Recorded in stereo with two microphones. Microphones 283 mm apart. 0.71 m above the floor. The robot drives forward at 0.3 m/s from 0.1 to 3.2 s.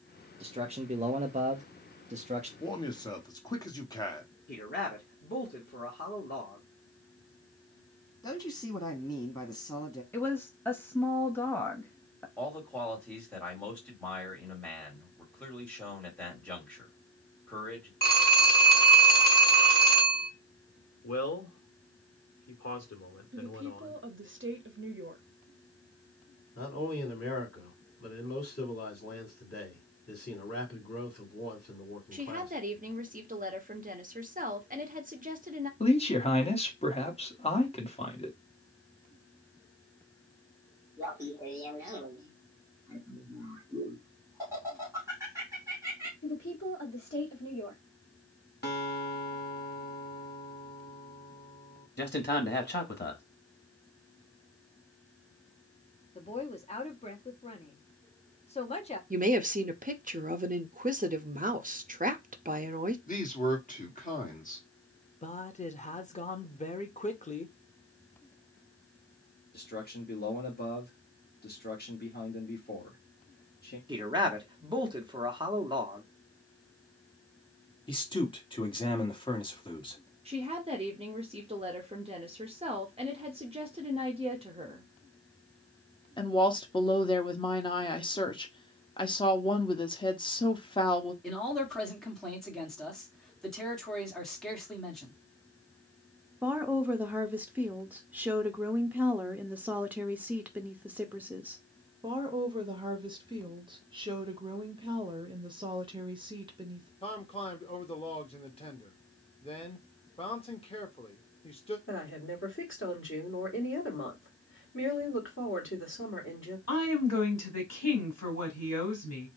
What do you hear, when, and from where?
0.4 s a man speaking: 20° right (ahead or behind), 0.7 m; by 2.5 s 25° right (ahead or behind), 0.6 m
2.6 s a man speaking: 15° left (ahead or behind), 0.8 m
4.5 s a man speaking: 35° left (ahead or behind), 1.3 m
8.2 s a man speaking: 15° left (ahead or behind), 0.7 m
10.1 s a woman speaking: 5° left (ahead or behind), 0.8 m
12.4 s a man speaking: 5° left (ahead or behind), 1.6 m
18.0 s a phone ringing: 35° left (ahead or behind), 1.3 m
21.0 s a man speaking: 60° left (ahead or behind), 1.2 m
23.3 s a woman speaking: 45° right (ahead or behind), 0.8 m
26.6 s a man speaking: 55° left (ahead or behind), 1.9 m
32.1 s a woman speaking: 30° right (ahead or behind), 0.8 m
35.8 s a man speaking: 20° left (ahead or behind), 1.1 m
41.0 s laughter: 10° right (ahead or behind), 1.3 m
46.2 s a woman speaking: 60° left (ahead or behind), 1.6 m
48.6 s a guitar: 35° left (ahead or behind), 1.2 m
52.0 s a man speaking: 35° left (ahead or behind), 0.9 m
56.1 s a woman speaking: 20° left (ahead or behind), 0.8 m
59.1 s a woman speaking: 30° right (ahead or behind), 0.5 m
63.1 s a man speaking: 30° left (ahead or behind), 1.4 m
65.2 s a man speaking: 25° left (ahead or behind), 0.6 m
69.5 s a man speaking: 35° left (ahead or behind), 1.5 m
73.9 s a man speaking: 15° right (ahead or behind), 1.1 m
77.9 s a man speaking: 15° left (ahead or behind), 1.1 m
80.2 s a woman speaking: 20° right (ahead or behind), 0.6 m
86.2 s a woman speaking: 15° left (ahead or behind), 0.6 m
91.2 s a man speaking: centre (ahead or behind), 1.5 m
96.4 s a woman speaking: 5° right (ahead or behind), 0.6 m
102.0 s a woman speaking: 15° right (ahead or behind), 0.8 m
107.0 s a man speaking: 20° left (ahead or behind), 0.9 m
111.9 s a woman speaking: 45° left (ahead or behind), 1.8 m
116.7 s a woman speaking: 60° left (ahead or behind), 1.3 m